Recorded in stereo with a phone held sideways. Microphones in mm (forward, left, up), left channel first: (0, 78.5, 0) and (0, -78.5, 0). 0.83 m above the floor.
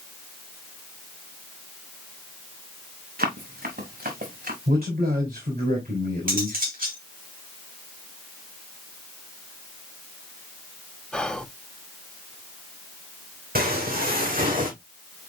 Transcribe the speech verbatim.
Much obliged for directing me, at least.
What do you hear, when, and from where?
3.2 s running footsteps: 75° right (ahead or behind), 3.5 m
4.7 s a man speaking: 80° right, 3.5 m
6.3 s cutlery clinking: 65° right (ahead or behind), 4 m
11.1 s whispering: 5° left (ahead or behind), 0.6 m
13.6 s footsteps: 70° right (ahead or behind), 3 m; by 14.7 s 60° right (ahead or behind), 3 m